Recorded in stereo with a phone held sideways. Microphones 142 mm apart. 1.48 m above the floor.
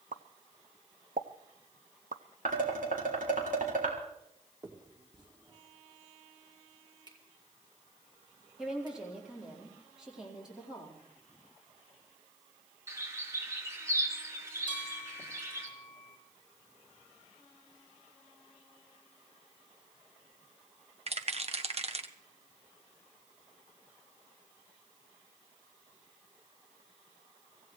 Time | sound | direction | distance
0.1 | a pop | 85° right | 0.6 m
2.5 | dishes clattering | 70° right (ahead or behind) | 3.5 m
4.6 | a finger snap | 30° right (ahead or behind) | 2.5 m
8.6 | a woman speaking | 5° right (ahead or behind) | 4 m
12.9 | a bird | 20° right (ahead or behind) | 3.5 m
14.7 | a bell | 30° left (ahead or behind) | 2.5 m
21.1 | a rattle | 50° right (ahead or behind) | 0.9 m